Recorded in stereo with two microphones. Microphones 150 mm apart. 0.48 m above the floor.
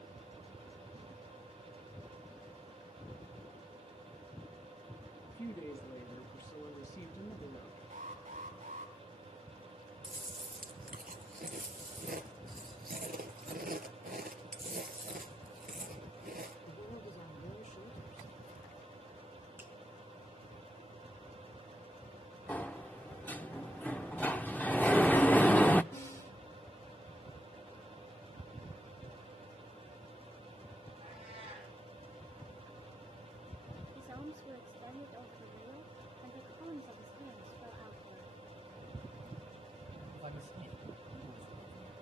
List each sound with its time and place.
5.2 s a woman speaking: 20° left (ahead or behind), 3.5 m
7.9 s an alarm: 60° right (ahead or behind), 3 m
10.0 s chewing: 70° right (ahead or behind), 2.5 m
16.7 s a man speaking: 50° left (ahead or behind), 1.0 m
19.6 s a finger snap: 15° right (ahead or behind), 5 m
22.5 s a sliding door: 10° left (ahead or behind), 0.6 m
25.9 s a snare drum: 25° left (ahead or behind), 1.9 m
31.0 s a cat meowing: 40° right (ahead or behind), 7 m
34.0 s a woman speaking: 25° right (ahead or behind), 1.0 m
40.1 s a man speaking: 50° right (ahead or behind), 3.5 m